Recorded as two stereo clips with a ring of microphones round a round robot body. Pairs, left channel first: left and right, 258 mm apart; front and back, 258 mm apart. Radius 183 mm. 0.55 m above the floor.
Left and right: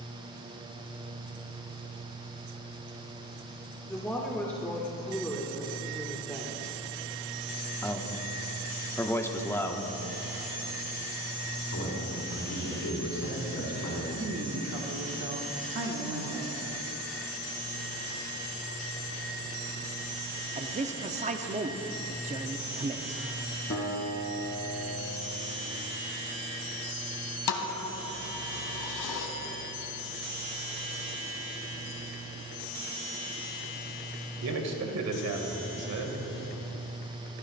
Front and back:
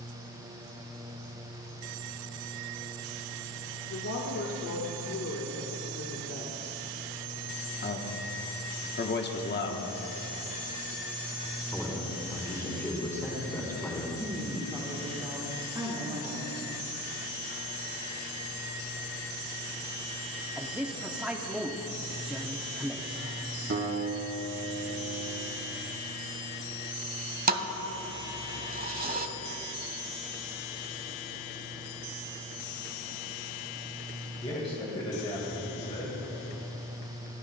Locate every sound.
3.9 s a woman speaking: 10° left, 1.5 m
7.8 s a man speaking: 15° left, 1.2 m
11.7 s a man speaking: 80° left, 4 m
14.1 s a woman speaking: 110° right, 1.3 m
20.6 s a man speaking: 100° right, 0.6 m
23.7 s a guitar: 145° left, 2 m
27.5 s a thud: 120° left, 1.2 m
34.4 s a man speaking: 75° right, 2 m